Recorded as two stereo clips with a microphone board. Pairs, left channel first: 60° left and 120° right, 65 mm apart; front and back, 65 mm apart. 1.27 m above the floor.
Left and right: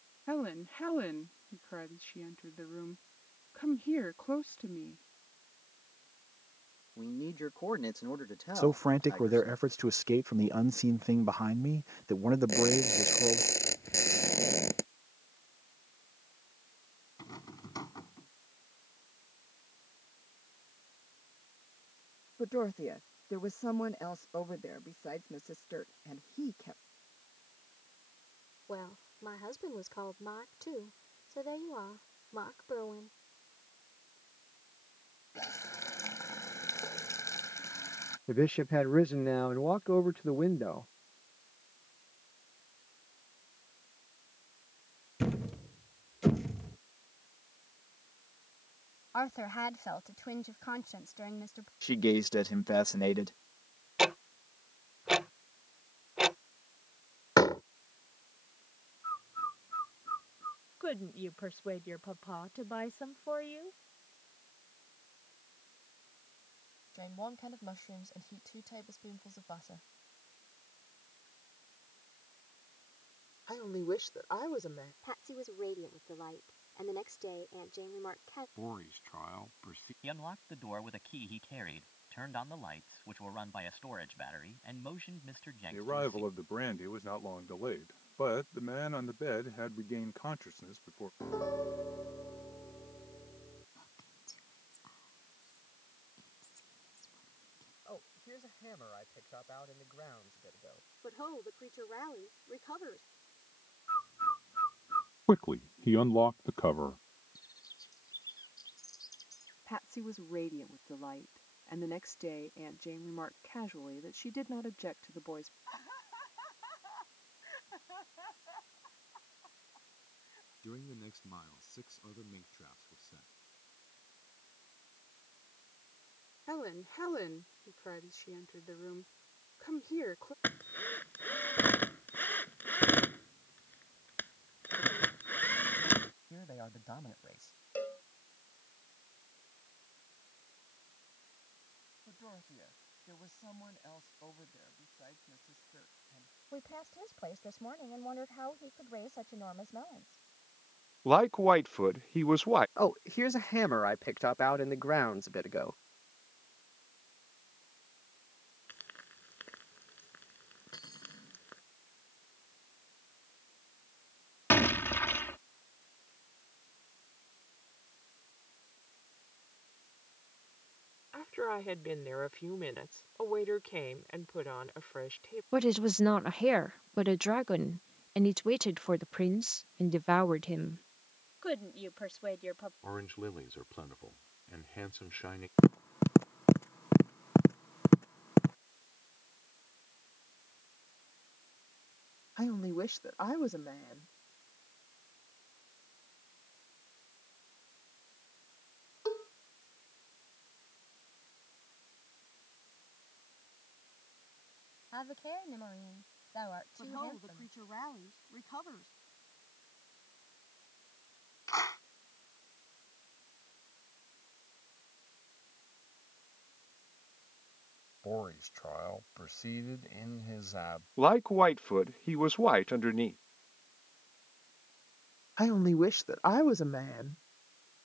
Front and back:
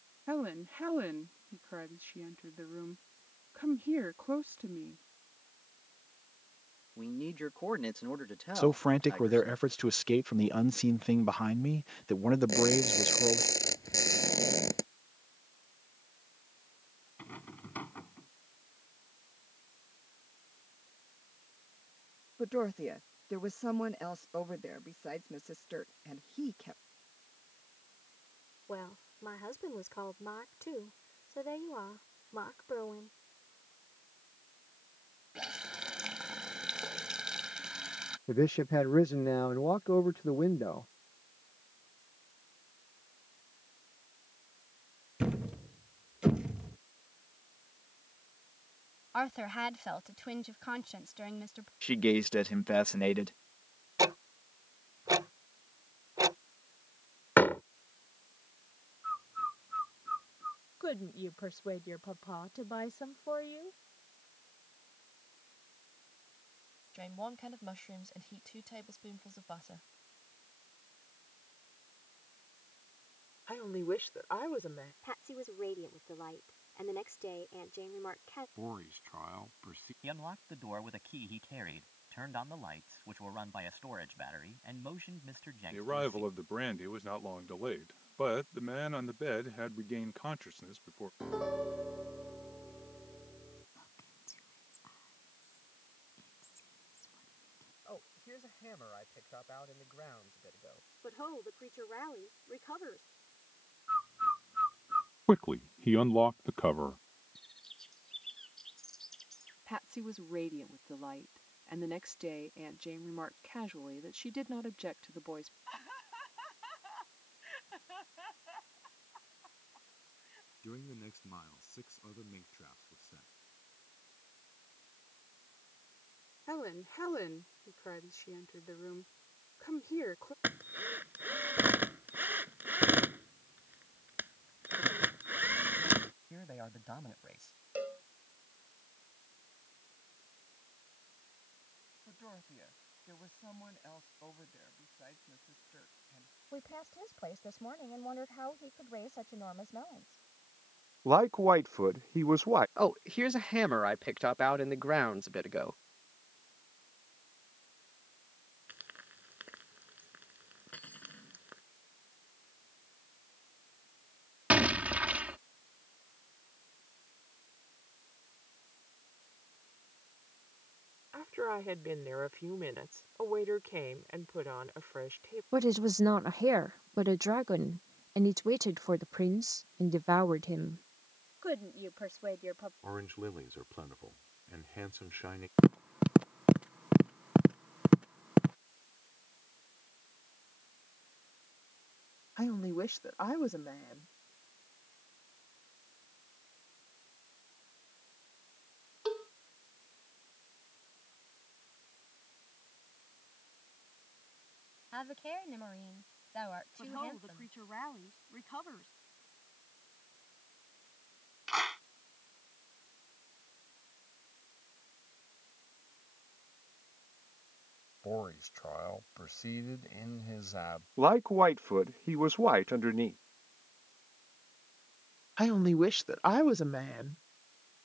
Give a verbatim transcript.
"Helen! Helen!" he cried as she entered the room. "Come here, close to me." "We need your coordinates in order to tell." So frantic were their efforts to escape from the unseen thing behind me that one of the Braves was hurled. But Dorothea, there was someone else over there besides Missus Sturt, and he kept... Well, my husband was called Mark, too. So there you are, Mark Bruin. The bishop had risen now and walked over to the window. Arthur had felt a twinge of conscience during Mister She gazed at him fascinated. Couldn't you persuade your papa to buy some for you? Drain one can of mushrooms and heat two tablespoonfuls of butter. I only wish that I was a man. Patsy was radiant with delight, and the next day Aunt Jane remarked Rory's trial proceeded. He unlocked the door with a key he carried, turned on the lights, which were run by a storage battery, and motioned Mister Jenkins. The arrival of the brandy was not long delayed, but the man on the bed had regained consciousness before... Oh, here's a hammer I picked up out in the grounds a bit ago. But ho, the creature rallies, recovers. Quickly, he unlocked the cover. Patsy was radiant with delight, and the next day Aunt Jane remarked casually that she did not object to the boy's... During the next mile, six other mink traps were set. "Helen! Helen!" he cried as she entered the room. "Come here, cl-" Here they are the dominant race. But Dorothea, there was someone else over there besides Missus Sturt, and... We passed his place this morning and wondered how he could raise such enormous melons. Like Whitefoot, he was white. Oh, here's a hammer I picked up out in the grounds a bit ago. After I had been there a few minutes, a waiter came and put on a fresh table. But it was not a hare, but a dragon, and it waited for the prince and devoured him. Couldn't you persuade your papa? Orange lilies are plentiful, and handsome shining... I only wish that I was a man. Have a care, Nimorine. Thou art too handsome. The creature rallies, recovers. Rory's trial proceeded in his ab. Like Whitefoot, he was white underneath. I only wish that I was a man.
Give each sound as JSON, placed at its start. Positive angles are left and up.
{"t": 0.3, "sound": "a woman speaking", "azimuth_deg": 125}
{"t": 7.0, "sound": "a man speaking", "azimuth_deg": 75}
{"t": 8.6, "sound": "a man speaking", "azimuth_deg": -85}
{"t": 12.5, "sound": "crushing", "azimuth_deg": 20}
{"t": 17.2, "sound": "a rattle", "azimuth_deg": 60}
{"t": 22.4, "sound": "a woman speaking", "azimuth_deg": 90}
{"t": 28.7, "sound": "a woman speaking", "azimuth_deg": 45}
{"t": 35.4, "sound": "a running tap", "azimuth_deg": 100}
{"t": 38.3, "sound": "a man speaking", "azimuth_deg": -5}
{"t": 45.2, "sound": "a thud", "azimuth_deg": 145}
{"t": 49.1, "sound": "a woman speaking", "azimuth_deg": 95}
{"t": 51.8, "sound": "a man speaking", "azimuth_deg": 70}
{"t": 54.0, "sound": "ticking", "azimuth_deg": 160}
{"t": 57.4, "sound": "a door slam", "azimuth_deg": 60}
{"t": 59.0, "sound": "a bird", "azimuth_deg": 95}
{"t": 60.8, "sound": "a woman speaking", "azimuth_deg": 0}
{"t": 66.9, "sound": "a woman speaking", "azimuth_deg": 80}
{"t": 73.5, "sound": "a woman speaking", "azimuth_deg": 60}
{"t": 75.0, "sound": "a woman speaking", "azimuth_deg": 45}
{"t": 78.6, "sound": "a man speaking", "azimuth_deg": 120}
{"t": 80.0, "sound": "a man speaking", "azimuth_deg": 125}
{"t": 85.7, "sound": "a man speaking", "azimuth_deg": 90}
{"t": 91.2, "sound": "a piano", "azimuth_deg": 100}
{"t": 93.8, "sound": "whispering", "azimuth_deg": 40}
{"t": 97.8, "sound": "a man speaking", "azimuth_deg": 40}
{"t": 101.0, "sound": "a woman speaking", "azimuth_deg": 40}
{"t": 103.9, "sound": "a bird", "azimuth_deg": 105}
{"t": 105.3, "sound": "a man speaking", "azimuth_deg": 75}
{"t": 107.3, "sound": "a bird", "azimuth_deg": 80}
{"t": 109.7, "sound": "a woman speaking", "azimuth_deg": 105}
{"t": 115.7, "sound": "laughter", "azimuth_deg": 85}
{"t": 120.6, "sound": "a man speaking", "azimuth_deg": 40}
{"t": 126.5, "sound": "a woman speaking", "azimuth_deg": 30}
{"t": 130.4, "sound": "a drill", "azimuth_deg": 120}
{"t": 136.3, "sound": "a man speaking", "azimuth_deg": 85}
{"t": 137.8, "sound": "a cowbell", "azimuth_deg": 120}
{"t": 142.1, "sound": "a woman speaking", "azimuth_deg": 65}
{"t": 146.5, "sound": "a woman speaking", "azimuth_deg": 30}
{"t": 151.1, "sound": "a man speaking", "azimuth_deg": 155}
{"t": 152.8, "sound": "a man speaking", "azimuth_deg": 105}
{"t": 158.7, "sound": "frying", "azimuth_deg": 120}
{"t": 160.7, "sound": "cutlery clinking", "azimuth_deg": 65}
{"t": 164.5, "sound": "an explosion", "azimuth_deg": 115}
{"t": 171.1, "sound": "a woman speaking", "azimuth_deg": 130}
{"t": 175.5, "sound": "a woman speaking", "azimuth_deg": 160}
{"t": 181.4, "sound": "a woman speaking", "azimuth_deg": 145}
{"t": 182.8, "sound": "a man speaking", "azimuth_deg": 125}
{"t": 185.6, "sound": "tapping", "azimuth_deg": 110}
{"t": 192.4, "sound": "a woman speaking", "azimuth_deg": 35}
{"t": 199.1, "sound": "a cowbell", "azimuth_deg": 100}
{"t": 204.9, "sound": "a woman speaking", "azimuth_deg": 80}
{"t": 206.8, "sound": "a woman speaking", "azimuth_deg": 65}
{"t": 211.5, "sound": "a clap", "azimuth_deg": 95}
{"t": 218.0, "sound": "a man speaking", "azimuth_deg": 30}
{"t": 221.0, "sound": "a man speaking", "azimuth_deg": 135}
{"t": 225.4, "sound": "a woman speaking", "azimuth_deg": 85}